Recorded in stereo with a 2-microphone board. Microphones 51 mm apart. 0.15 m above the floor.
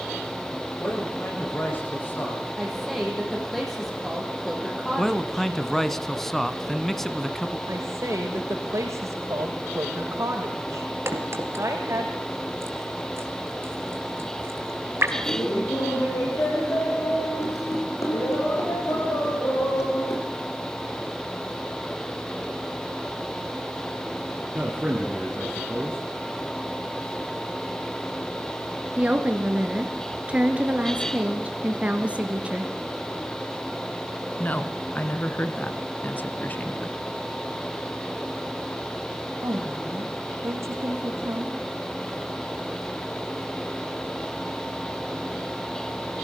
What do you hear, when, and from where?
0.8 s a man speaking: 45° left (ahead or behind), 9.5 m
2.6 s a woman speaking: 5° left (ahead or behind), 7 m
5.0 s a man speaking: 5° left (ahead or behind), 1.1 m
7.7 s a woman speaking: 75° right (ahead or behind), 6.5 m
11.1 s a crack: 60° right (ahead or behind), 2.5 m
15.2 s laughter: 80° left, 7.5 m
24.5 s a man speaking: 20° right (ahead or behind), 3 m
29.0 s a woman speaking: 25° right (ahead or behind), 2.5 m
34.4 s a woman speaking: 35° left (ahead or behind), 1.6 m
39.4 s a woman speaking: 75° right (ahead or behind), 3.5 m